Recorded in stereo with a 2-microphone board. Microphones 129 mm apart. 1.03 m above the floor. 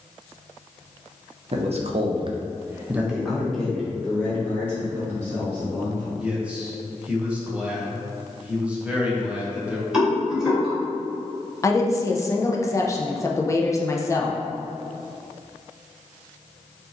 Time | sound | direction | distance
1.5 | a man speaking | 50° right (ahead or behind) | 0.6 m
6.2 | a man speaking | 10° right (ahead or behind) | 0.9 m
9.9 | a rattle | 5° right (ahead or behind) | 1.8 m
11.6 | a woman speaking | 25° left (ahead or behind) | 0.5 m